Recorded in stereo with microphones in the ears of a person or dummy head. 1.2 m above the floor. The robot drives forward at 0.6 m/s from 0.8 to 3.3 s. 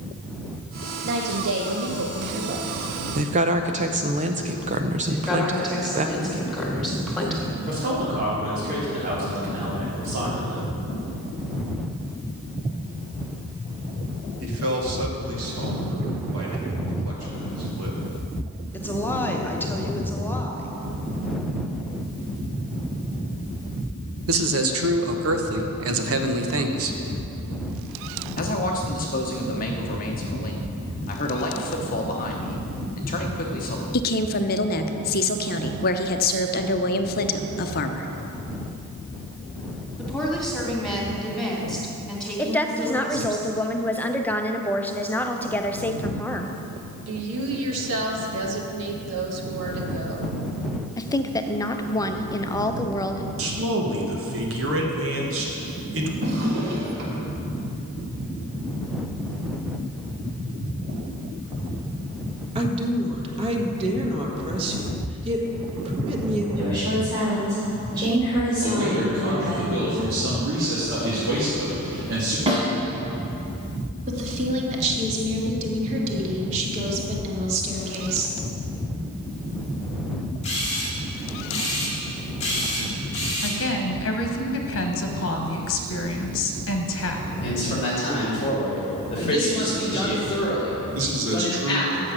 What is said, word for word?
Night and day. They've got architects and landscape gardeners in Clinton. Got architects and landscape gardeners in Clinton. Let's call the car when I was straight to the house in L A. Simon. He fell suddenly soft, biting the reflection of his lip. It's a lie. I tell you, it's a lie. This is as true of earthly as of heavenly things. As I watched them disposing of the mangled remains of Elaine, I heard a light footfall behind me, and turning quickly saw him. He came from Middle Neck, Cecil County, where he had served under William Flintham, a farmer. The poorly serving man had advanced, and taken... If death does not result, the woman who has undergone an abortion is not altogether safe from harm. Do you yourselves designate those who are to go? I think that not one in all the world... Slowly the figure advanced. It... I do not, I dare not press you, yet permit me... There was short silence. Jane heard a sound. The waiter confidently from some recess of his waistcoat, and soon... With the feeling that she is merely doing her duty, she goes up an endless staircase. Again, everything depends upon the experience and tact. It's from that time forward. The this must be done thoroughly. This is as true.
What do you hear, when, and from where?
1.1 s a woman speaking: 55° right (ahead or behind), 0.7 m; by 2.6 s 45° right (ahead or behind), 0.8 m
3.1 s a woman speaking: 45° right (ahead or behind), 0.6 m; by 6.1 s 40° right (ahead or behind), 0.6 m
5.1 s a woman speaking: centre (ahead or behind), 1.9 m
7.7 s a man speaking: 45° right (ahead or behind), 3 m
14.4 s a man speaking: 85° right, 2 m
18.7 s a woman speaking: 15° left (ahead or behind), 1.0 m
24.3 s a man speaking: 75° right (ahead or behind), 0.9 m
28.4 s a man speaking: 40° left (ahead or behind), 1.1 m
33.9 s a woman speaking: 50° left (ahead or behind), 0.7 m
40.0 s a woman speaking: 5° left (ahead or behind), 1.9 m
42.4 s a woman speaking: 10° left (ahead or behind), 0.6 m
47.1 s a woman speaking: 75° right (ahead or behind), 1.4 m
51.0 s a woman speaking: 20° left (ahead or behind), 0.5 m
53.4 s a man speaking: 70° right (ahead or behind), 1.5 m
56.2 s a drawer: 60° right (ahead or behind), 1.9 m
62.5 s a woman speaking: 30° right (ahead or behind), 1.5 m
66.6 s a woman speaking: 25° right (ahead or behind), 3.5 m
68.6 s a man speaking: 75° right (ahead or behind), 2 m
72.5 s a snare drum: 30° right (ahead or behind), 2.5 m
74.1 s a woman speaking: 40° right (ahead or behind), 1.8 m
80.4 s a camera shutter: 35° left (ahead or behind), 1.6 m
83.4 s a woman speaking: 65° left (ahead or behind), 1.2 m
87.4 s a man speaking: 30° left (ahead or behind), 2.5 m
89.2 s a man speaking: 20° left (ahead or behind), 2.5 m
90.9 s a man speaking: 70° right (ahead or behind), 2 m